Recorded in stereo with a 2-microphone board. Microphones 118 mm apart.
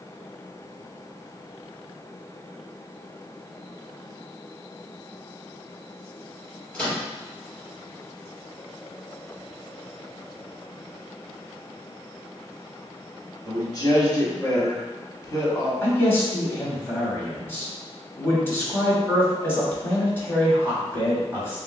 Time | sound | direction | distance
6.7 | a microwave | 10° left (ahead or behind) | 2.0 m
13.4 | a man speaking | 35° left (ahead or behind) | 1.1 m
15.8 | a man speaking | 20° left (ahead or behind) | 1.1 m